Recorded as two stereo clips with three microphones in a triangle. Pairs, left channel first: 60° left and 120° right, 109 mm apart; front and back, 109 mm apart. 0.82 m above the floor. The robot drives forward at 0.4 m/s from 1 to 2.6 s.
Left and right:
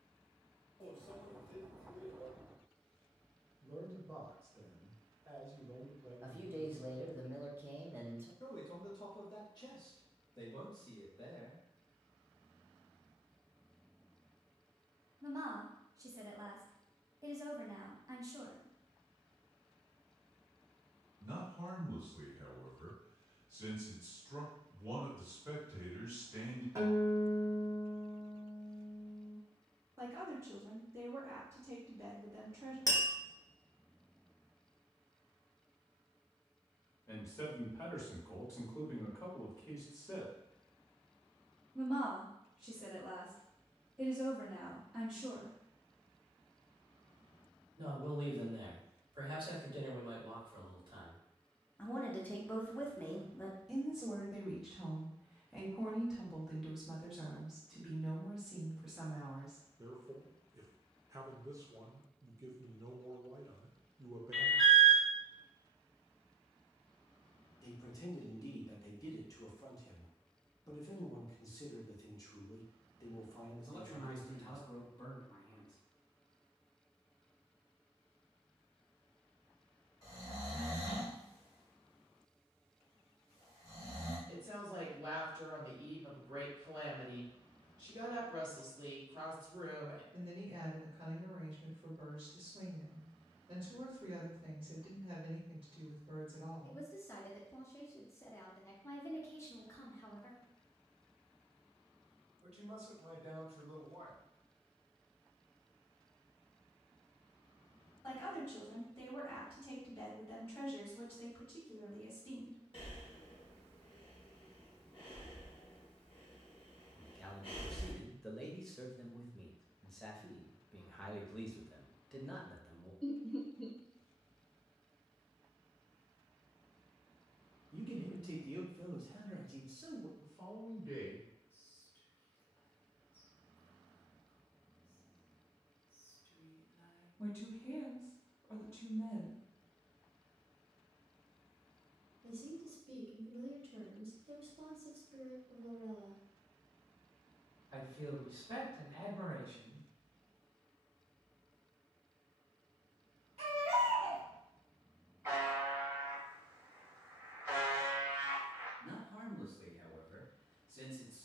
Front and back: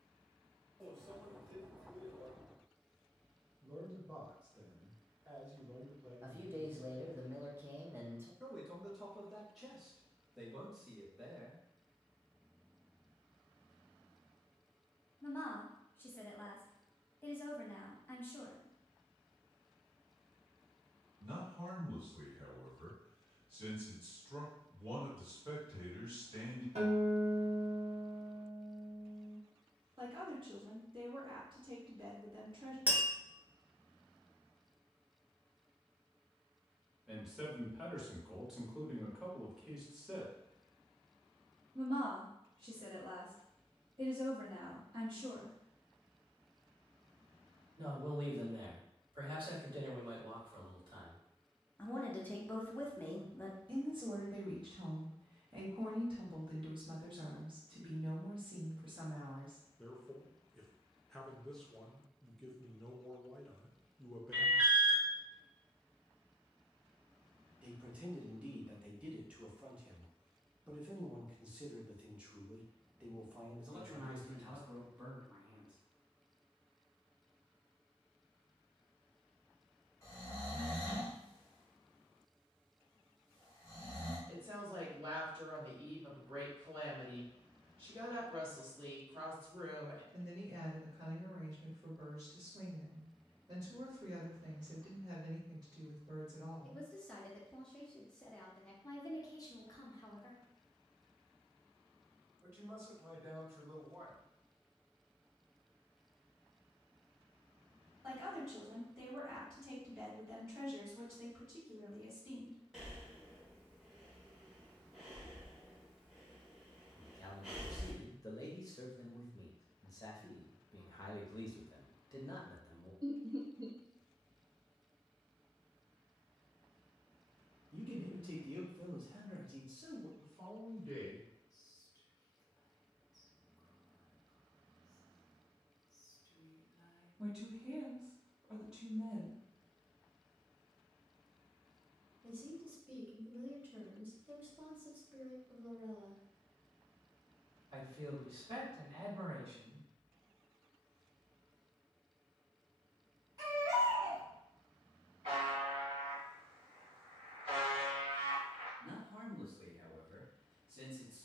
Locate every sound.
0.8 s a microwave: 90° left, 1.0 m; by 2.3 s 120° left, 1.1 m
3.6 s a man speaking: 135° right, 0.9 m
6.2 s a man speaking: 150° right, 0.6 m
8.4 s a man speaking: 95° left, 1.1 m
15.2 s a woman speaking: 65° right, 0.7 m
21.2 s a man speaking: 165° right, 1.8 m
26.8 s a guitar: straight behind, 0.8 m
30.0 s a woman speaking: 175° right, 1.3 m
32.9 s tapping: 110° left, 0.8 m
37.1 s a man speaking: 100° left, 1.1 m
41.8 s a woman speaking: 160° left, 1.1 m
47.8 s a man speaking: 155° right, 1.4 m
51.8 s a woman speaking: 30° left, 0.6 m
53.7 s a woman speaking: 155° left, 1.2 m
59.8 s a man speaking: 85° right, 0.6 m
64.3 s an alarm: 160° left, 1.0 m
67.6 s a man speaking: 105° left, 0.8 m
73.6 s a man speaking: 105° left, 1.4 m
80.0 s snoring: 50° left, 1.1 m
84.3 s a woman speaking: 160° right, 1.7 m
90.1 s a woman speaking: 135° right, 1.4 m
96.6 s a woman speaking: 75° left, 0.7 m
98.8 s a woman speaking: 20° left, 0.7 m
102.4 s a man speaking: 115° right, 1.3 m
108.0 s a woman speaking: 120° left, 1.5 m
112.7 s breathing: 95° left, 0.8 m
116.9 s a man speaking: 20° right, 0.7 m
123.0 s laughter: 145° left, 0.6 m
127.7 s a man speaking: 170° left, 1.1 m
130.2 s a man speaking: straight behind, 1.7 m
131.5 s whispering: 5° left, 0.7 m
137.2 s a woman speaking: 105° left, 0.8 m
142.2 s a woman speaking: 110° right, 1.1 m
147.7 s a man speaking: 155° right, 1.4 m
153.4 s a baby crying: 125° right, 1.0 m
155.2 s a buzzer: straight behind, 1.7 m
158.8 s a man speaking: 175° right, 1.5 m